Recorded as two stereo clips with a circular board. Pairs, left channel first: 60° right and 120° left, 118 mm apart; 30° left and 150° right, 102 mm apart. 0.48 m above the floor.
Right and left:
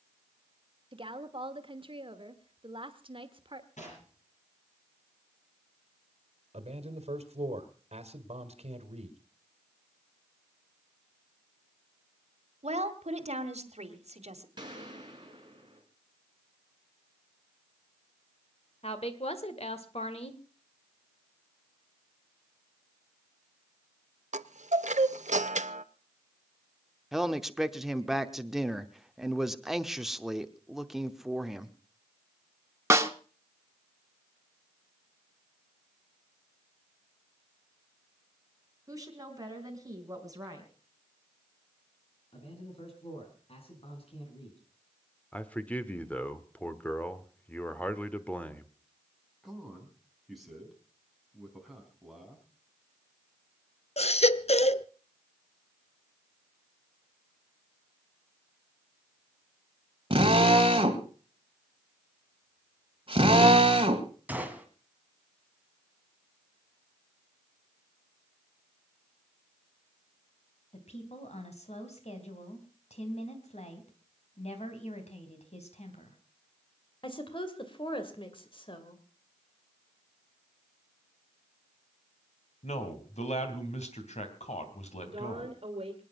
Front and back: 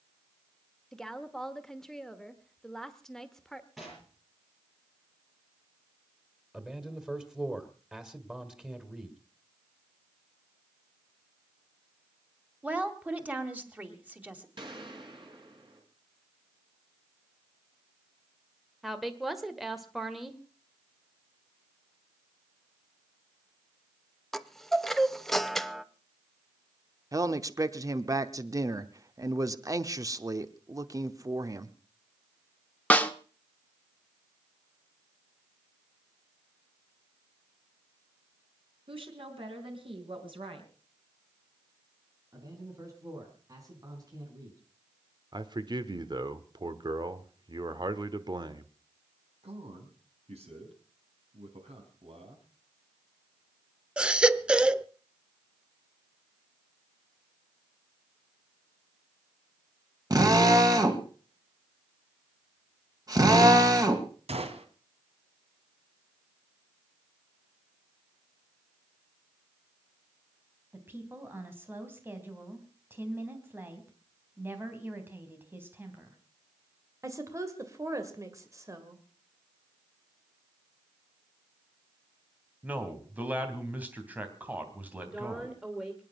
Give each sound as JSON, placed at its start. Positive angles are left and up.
{"t": 0.9, "sound": "a woman speaking", "azimuth_deg": 115, "distance_m": 1.4}
{"t": 3.8, "sound": "knocking", "azimuth_deg": -60, "distance_m": 9.0}
{"t": 6.5, "sound": "a man speaking", "azimuth_deg": 125, "distance_m": 2.0}
{"t": 12.6, "sound": "a woman speaking", "azimuth_deg": 135, "distance_m": 2.0}
{"t": 14.6, "sound": "a gunshot", "azimuth_deg": 170, "distance_m": 3.0}
{"t": 18.8, "sound": "a woman speaking", "azimuth_deg": -60, "distance_m": 1.7}
{"t": 24.3, "sound": "a chime", "azimuth_deg": 115, "distance_m": 0.6}
{"t": 27.1, "sound": "a man speaking", "azimuth_deg": -155, "distance_m": 0.9}
{"t": 32.9, "sound": "a snare drum", "azimuth_deg": 90, "distance_m": 1.1}
{"t": 38.9, "sound": "a woman speaking", "azimuth_deg": 180, "distance_m": 4.0}
{"t": 42.3, "sound": "a man speaking", "azimuth_deg": -95, "distance_m": 6.0}
{"t": 45.3, "sound": "a man speaking", "azimuth_deg": -135, "distance_m": 1.2}
{"t": 49.4, "sound": "a man speaking", "azimuth_deg": -150, "distance_m": 4.5}
{"t": 54.0, "sound": "a baby crying", "azimuth_deg": -70, "distance_m": 0.5}
{"t": 60.1, "sound": "a drill", "azimuth_deg": 160, "distance_m": 2.0}
{"t": 64.3, "sound": "a gunshot", "azimuth_deg": -165, "distance_m": 1.7}
{"t": 70.7, "sound": "a woman speaking", "azimuth_deg": -80, "distance_m": 3.0}
{"t": 77.0, "sound": "a woman speaking", "azimuth_deg": -95, "distance_m": 2.0}
{"t": 82.6, "sound": "a man speaking", "azimuth_deg": -75, "distance_m": 3.0}
{"t": 85.0, "sound": "a woman speaking", "azimuth_deg": 130, "distance_m": 2.0}